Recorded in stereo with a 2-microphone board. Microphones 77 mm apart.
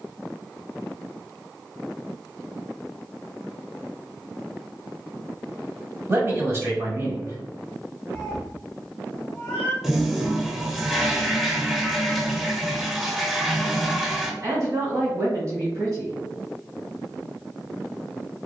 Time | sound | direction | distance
6.1 | a man speaking | 35° right (ahead or behind) | 1.0 m
8.1 | a cat meowing | 20° left (ahead or behind) | 0.9 m
9.8 | a toilet flushing | 5° right (ahead or behind) | 0.6 m
14.4 | a woman speaking | 35° right (ahead or behind) | 1.3 m